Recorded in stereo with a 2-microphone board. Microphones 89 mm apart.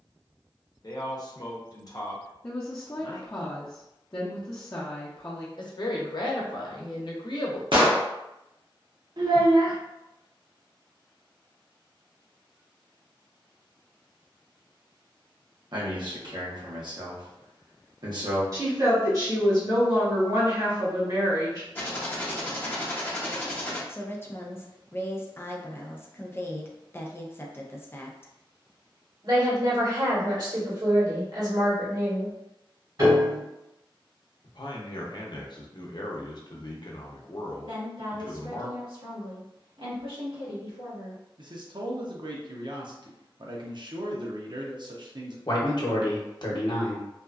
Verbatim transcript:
They all smoked and talked. There was a slight pause. Then, with a sigh, Polly... It's very gratifying and agreeable. La la. I'm used to caring for myself. And so... She felt that she was no longer one half of a marriage. Sir Richmond's raised eyebrows conveyed that he accepted this fact. They had never had much superfluity, as Margaret knew. The pioneer annexes new areas to the economic world, then Gally stretching out strongly and pushing Kitty before her. This is told as a great curiosity, but I can assure the reader that such things... White majority, thirty-nine.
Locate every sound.
0.8 s a man speaking: 45° left (ahead or behind), 0.8 m
2.4 s a woman speaking: 35° left (ahead or behind), 0.6 m
5.6 s a woman speaking: 55° left (ahead or behind), 0.7 m
7.7 s an explosion: 65° right (ahead or behind), 0.8 m
9.2 s a child speaking: 55° right (ahead or behind), 0.8 m
15.7 s a man speaking: 55° right (ahead or behind), 1.0 m
18.5 s a woman speaking: 45° right (ahead or behind), 1.7 m
21.8 s typing on a keyboard: 20° left (ahead or behind), 0.9 m
23.9 s a woman speaking: 25° left (ahead or behind), 0.5 m
29.2 s a woman speaking: 50° right (ahead or behind), 1.5 m
33.0 s a piano: 50° right (ahead or behind), 1.9 m
34.4 s a man speaking: 55° left (ahead or behind), 0.6 m
37.7 s a woman speaking: 70° right (ahead or behind), 1.4 m
41.4 s a man speaking: 55° right (ahead or behind), 0.6 m
45.5 s a man speaking: 55° left (ahead or behind), 0.8 m